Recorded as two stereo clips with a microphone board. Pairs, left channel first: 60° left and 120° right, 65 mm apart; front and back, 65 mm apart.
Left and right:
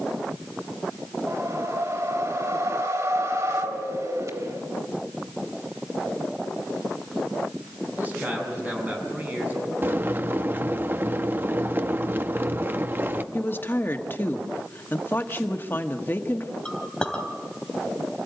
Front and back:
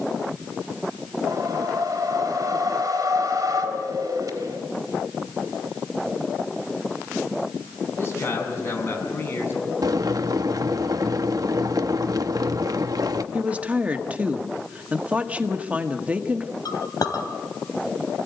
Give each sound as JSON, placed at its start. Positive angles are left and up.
{"t": 1.3, "sound": "a whoosh", "azimuth_deg": -155, "distance_m": 4.0}
{"t": 8.0, "sound": "a man speaking", "azimuth_deg": -55, "distance_m": 7.0}
{"t": 9.8, "sound": "boiling", "azimuth_deg": -175, "distance_m": 0.8}
{"t": 13.3, "sound": "a woman speaking", "azimuth_deg": 115, "distance_m": 1.5}
{"t": 16.6, "sound": "a clink", "azimuth_deg": -15, "distance_m": 3.5}